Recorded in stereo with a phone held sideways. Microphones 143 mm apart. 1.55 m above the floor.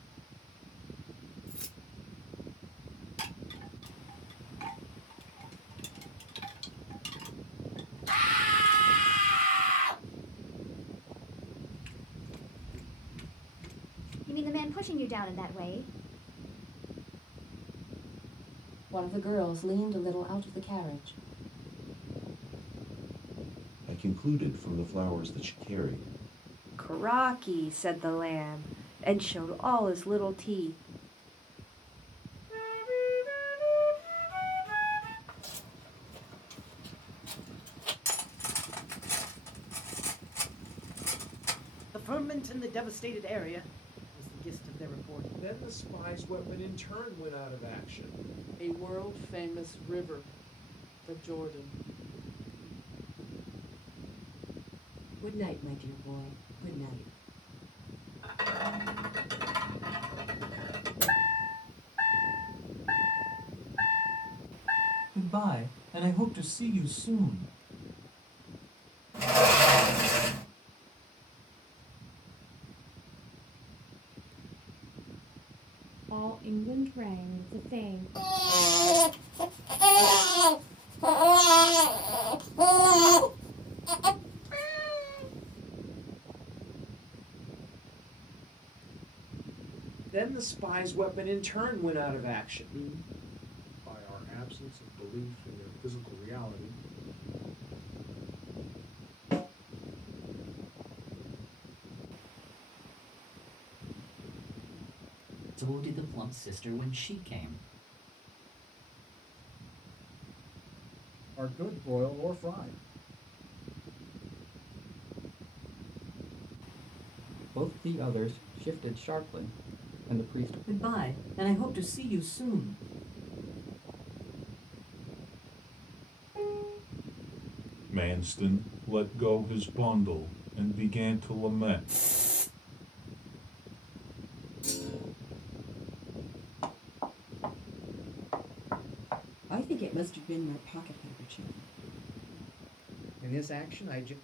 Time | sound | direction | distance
1.5 | keys jangling | 5° left (ahead or behind) | 0.6 m
3.2 | a chime | 45° left (ahead or behind) | 1.0 m
8.1 | a scream | 80° right | 1.1 m
11.7 | footsteps | 10° right (ahead or behind) | 1.6 m
14.3 | a woman speaking | 20° left (ahead or behind) | 0.5 m
18.9 | a woman speaking | 35° left (ahead or behind) | 0.8 m
23.9 | a man speaking | 45° right (ahead or behind) | 0.9 m
26.8 | a woman speaking | 5° right (ahead or behind) | 0.6 m
32.5 | a flute | 15° left (ahead or behind) | 0.9 m
35.3 | footsteps | 15° left (ahead or behind) | 1.9 m
38.0 | cutlery clinking | 20° left (ahead or behind) | 0.8 m
41.9 | a man speaking | 10° left (ahead or behind) | 0.6 m
45.4 | a woman speaking | 50° left (ahead or behind) | 0.9 m
48.6 | a woman speaking | 5° left (ahead or behind) | 0.7 m
55.2 | a woman speaking | 70° left (ahead or behind) | 0.6 m
58.2 | a rattle | 25° right (ahead or behind) | 0.5 m
61.0 | a chime | 10° left (ahead or behind) | 1.3 m
65.2 | a man speaking | 30° right (ahead or behind) | 1.2 m
69.1 | a sliding door | 20° right (ahead or behind) | 1.2 m
76.1 | a woman speaking | 75° right (ahead or behind) | 0.6 m
78.2 | a baby crying | 30° left (ahead or behind) | 0.6 m
84.2 | a cat meowing | 10° left (ahead or behind) | 1.6 m
90.1 | a woman speaking | 65° right (ahead or behind) | 0.8 m
92.7 | a man speaking | centre (ahead or behind) | 1.2 m
99.3 | a snare drum | 15° left (ahead or behind) | 1.8 m
105.6 | a man speaking | 55° right (ahead or behind) | 0.9 m
111.4 | a man speaking | 15° right (ahead or behind) | 0.7 m
117.5 | a man speaking | 45° right (ahead or behind) | 0.5 m
120.7 | a man speaking | 10° left (ahead or behind) | 1.1 m
126.3 | a piano | 75° right (ahead or behind) | 1.0 m
127.9 | a man speaking | 60° right (ahead or behind) | 0.9 m
131.9 | a hiss | 5° right (ahead or behind) | 0.5 m
134.6 | a clunk | 10° left (ahead or behind) | 1.7 m
136.6 | knocking | 40° left (ahead or behind) | 0.8 m
139.5 | a woman speaking | 65° left (ahead or behind) | 0.7 m
143.2 | a man speaking | 80° left | 0.7 m